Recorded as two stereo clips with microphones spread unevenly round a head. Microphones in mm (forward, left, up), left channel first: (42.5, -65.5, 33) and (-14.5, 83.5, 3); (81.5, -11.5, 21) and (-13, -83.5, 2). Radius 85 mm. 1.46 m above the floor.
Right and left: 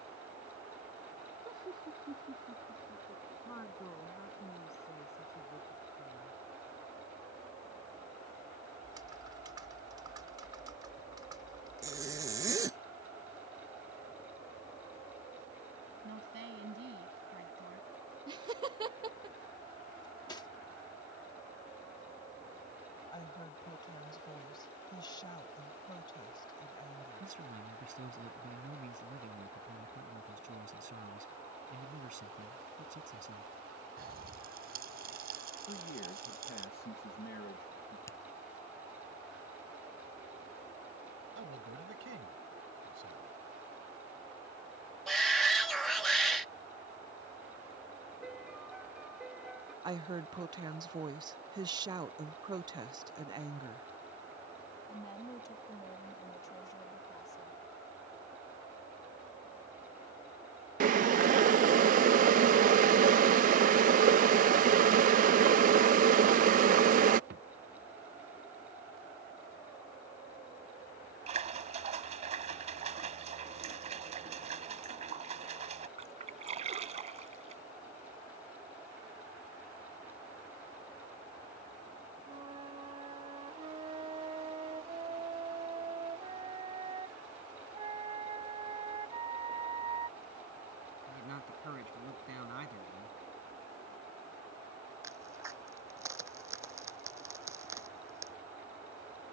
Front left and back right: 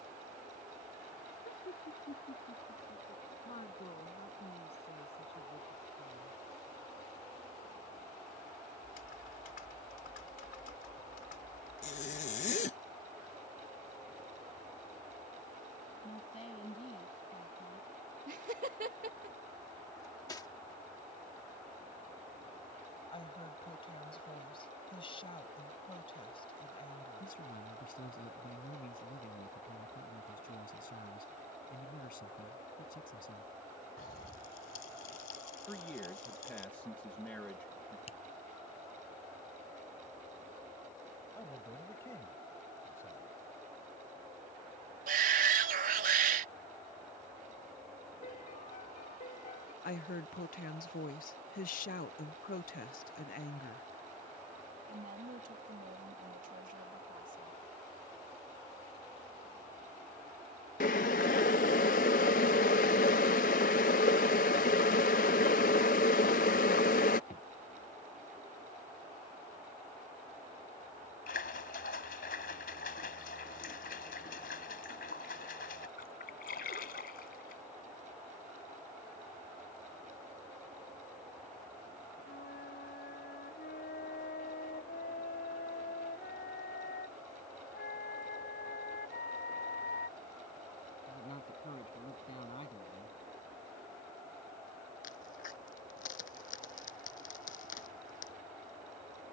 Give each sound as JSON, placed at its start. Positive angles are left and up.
{"t": 1.4, "sound": "laughter", "azimuth_deg": 45}
{"t": 3.5, "sound": "a woman speaking", "azimuth_deg": 5}
{"t": 8.8, "sound": "typing on a keyboard", "azimuth_deg": 45}
{"t": 11.8, "sound": "a zipper", "azimuth_deg": 40}
{"t": 16.0, "sound": "a woman speaking", "azimuth_deg": 100}
{"t": 18.3, "sound": "laughter", "azimuth_deg": 175}
{"t": 20.0, "sound": "cutlery clinking", "azimuth_deg": -10}
{"t": 23.1, "sound": "a woman speaking", "azimuth_deg": -5}
{"t": 27.2, "sound": "a man speaking", "azimuth_deg": 70}
{"t": 34.0, "sound": "a pop", "azimuth_deg": 80}
{"t": 35.7, "sound": "a man speaking", "azimuth_deg": -40}
{"t": 38.1, "sound": "a finger snap", "azimuth_deg": 5}
{"t": 41.4, "sound": "a man speaking", "azimuth_deg": 110}
{"t": 45.1, "sound": "a shout", "azimuth_deg": -155}
{"t": 48.2, "sound": "a piano", "azimuth_deg": 25}
{"t": 49.8, "sound": "a woman speaking", "azimuth_deg": 50}
{"t": 54.9, "sound": "a woman speaking", "azimuth_deg": -140}
{"t": 60.8, "sound": "boiling", "azimuth_deg": 75}
{"t": 67.3, "sound": "a thud", "azimuth_deg": 90}
{"t": 71.3, "sound": "a splash", "azimuth_deg": 60}
{"t": 76.0, "sound": "a splash", "azimuth_deg": 60}
{"t": 82.3, "sound": "a flute", "azimuth_deg": 50}
{"t": 91.1, "sound": "a man speaking", "azimuth_deg": 100}
{"t": 95.0, "sound": "a crack", "azimuth_deg": 35}